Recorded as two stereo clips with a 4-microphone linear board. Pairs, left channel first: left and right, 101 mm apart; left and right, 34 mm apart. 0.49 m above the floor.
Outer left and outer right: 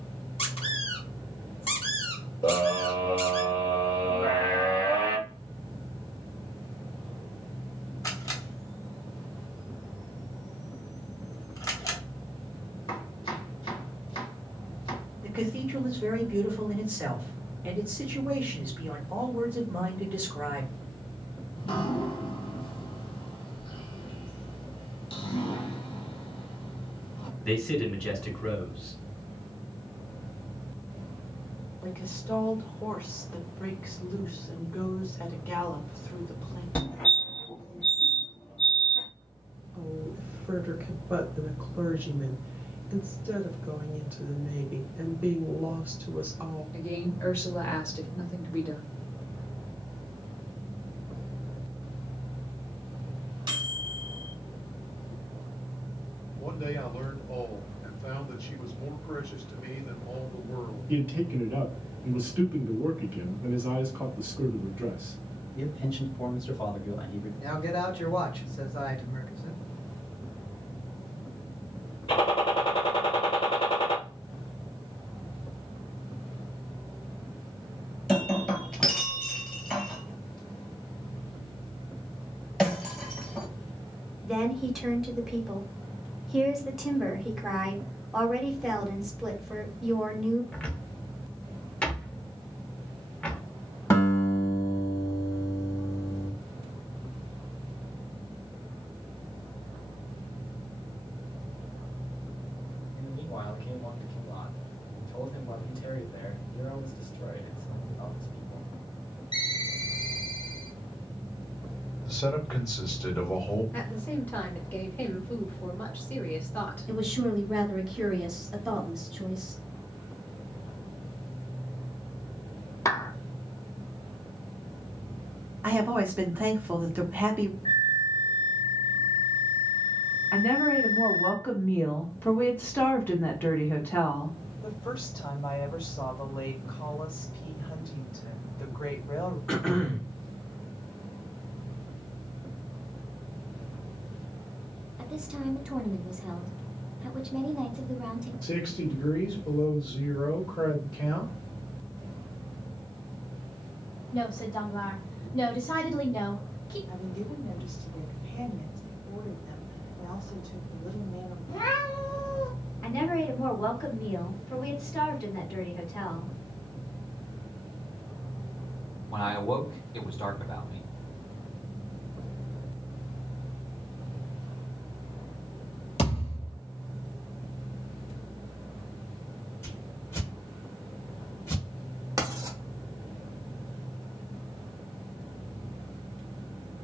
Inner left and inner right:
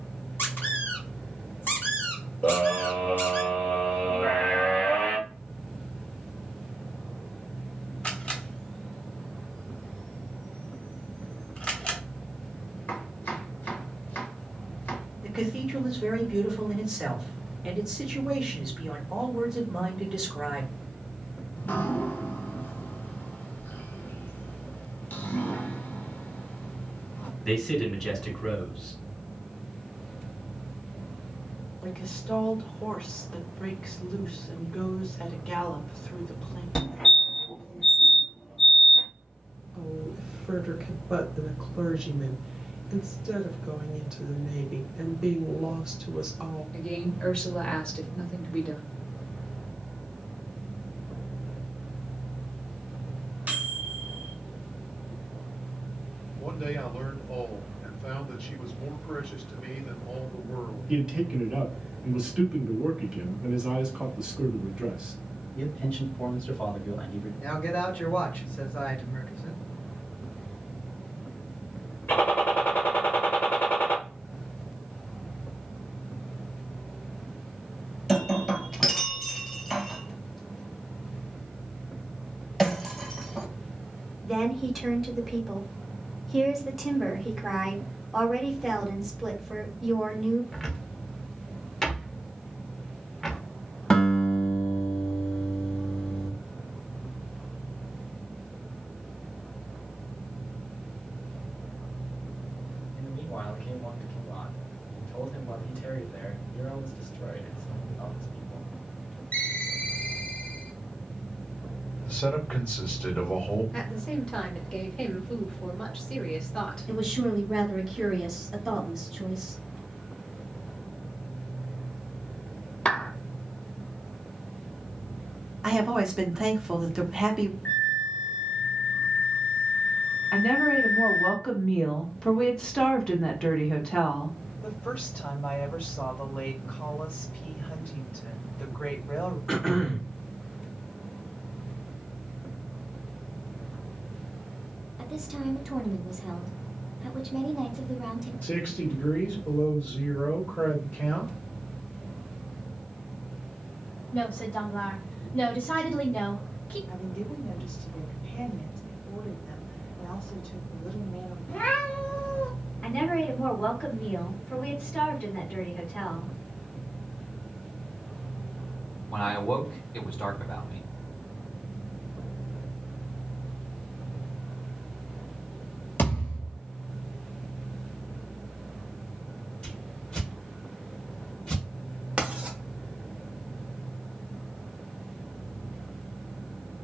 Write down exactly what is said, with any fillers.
The cathedral is very beautiful in itself, and its situation is beyond all words of mine to describe. They sit in majestic rows. Like a stalled horse that breaks loose and goes at a gallop through the plain. Oh, if Frederick had but been a clergyman, instead of going into the Navy and being lost to us all. Again, Ursula asked if nothing could be done. One day I learned all and found that she was more precious to me than all the world. He had taken it up and was stooping to work again when his eyes caught the skirt of her dress. You have pension for Mister Fothergill, and he read. Now get out your watch, says I to Murchison. Then he turned to the people. "Here's the timber," he cried, "already felled and split for your new..." In the meanwhile, the king walked to King Lot, and told him while he tarried there, Nero was destroyed and some of his people. The setup consisted of a whole... At the same time, it gave him food for much serious thought. It was surely rather a curious, a thoughtless choice. I have always been thankful that the happy... I never ate a more welcome meal, for we had starved in that dirty hotel. The first time I ever saw the late Collis P. Huntington, the great railroad... At this time a tournament was held, at which many knights of the Round Table... Sixty degrees below zero, cried the Count. No, said Danglars. No, decidedly no. Keep... Having given notice to their companions, I boarded them. I also took the little man of... I never ate a more welcome meal, for we had starved in that dirty hotel. When I awoke, it was dark about me.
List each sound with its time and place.
0.4 s a squeak: 80° left, 1.5 m
2.4 s a scream: 45° left (ahead or behind), 1.6 m
8.0 s a camera shutter: 30° left (ahead or behind), 0.9 m
12.9 s chopping: 60° left (ahead or behind), 1.4 m
15.2 s a man speaking: 20° right (ahead or behind), 1.3 m
21.6 s dripping: 60° left (ahead or behind), 0.6 m
27.4 s a man speaking: 20° left (ahead or behind), 1.7 m
31.8 s a woman speaking: 25° left (ahead or behind), 1.5 m
36.8 s a fire alarm: 15° left (ahead or behind), 1.8 m
39.7 s a woman speaking: 20° right (ahead or behind), 0.9 m
46.7 s a woman speaking: 25° left (ahead or behind), 1.4 m
53.5 s a microwave: 50° right (ahead or behind), 1.2 m
56.4 s a man speaking: 35° left (ahead or behind), 1.7 m
60.9 s a man speaking: 20° right (ahead or behind), 1.3 m
65.5 s a man speaking: 40° left (ahead or behind), 1.8 m
67.4 s a man speaking: 60° left (ahead or behind), 2.0 m
72.1 s a gunshot: 65° left (ahead or behind), 1.2 m
78.1 s breaking glass: 5° left (ahead or behind), 1.1 m
84.2 s a woman speaking: 5° right (ahead or behind), 1.2 m
90.5 s a cupboard door: 10° left (ahead or behind), 0.6 m
93.9 s a guitar: 25° left (ahead or behind), 1.2 m
102.9 s a man speaking: 50° left (ahead or behind), 2 m
109.3 s a ringtone: 50° left (ahead or behind), 1.1 m
112.0 s a man speaking: 30° left (ahead or behind), 1.7 m
113.7 s a woman speaking: 20° left (ahead or behind), 1.3 m
116.9 s a woman speaking: 5° right (ahead or behind), 1.3 m
122.8 s a clap: 30° left (ahead or behind), 0.5 m
125.6 s a woman speaking: 20° right (ahead or behind), 0.7 m
127.7 s a flute: 70° left (ahead or behind), 1.2 m
130.3 s a woman speaking: 20° left (ahead or behind), 0.8 m
134.6 s a woman speaking: 45° left (ahead or behind), 1.8 m
139.5 s throat clearing: 5° left (ahead or behind), 1.1 m
145.0 s a woman speaking: 10° right (ahead or behind), 0.7 m
148.4 s a man speaking: 45° left (ahead or behind), 1.6 m
154.1 s a woman speaking: 45° left (ahead or behind), 1.4 m
156.9 s a woman speaking: 35° left (ahead or behind), 1.9 m
161.5 s a cat meowing: 45° left (ahead or behind), 1.0 m
162.8 s a woman speaking: 35° left (ahead or behind), 1.9 m
169.1 s a man speaking: 55° left (ahead or behind), 2 m
176.0 s a thud: 80° left, 1.4 m
179.6 s a whoosh: 25° left (ahead or behind), 1.1 m
182.2 s writing: 35° right (ahead or behind), 1.0 m